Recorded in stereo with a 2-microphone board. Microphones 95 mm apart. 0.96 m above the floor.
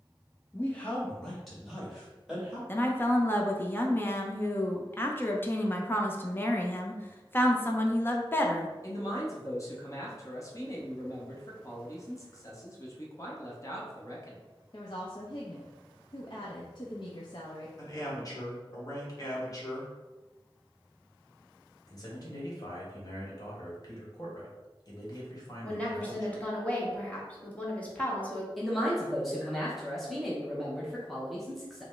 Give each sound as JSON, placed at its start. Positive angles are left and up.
{"t": 0.5, "sound": "a man speaking", "side_deg": 20, "distance_m": 0.7}
{"t": 2.7, "sound": "a woman speaking", "side_deg": 25, "distance_m": 0.5}
{"t": 8.8, "sound": "a man speaking", "side_deg": 35, "distance_m": 0.8}
{"t": 14.7, "sound": "a woman speaking", "side_deg": 55, "distance_m": 0.6}
{"t": 17.8, "sound": "a man speaking", "side_deg": 35, "distance_m": 1.2}
{"t": 21.9, "sound": "a man speaking", "side_deg": 40, "distance_m": 1.3}
{"t": 25.6, "sound": "a woman speaking", "side_deg": 15, "distance_m": 1.2}
{"t": 28.6, "sound": "a man speaking", "side_deg": 0, "distance_m": 0.7}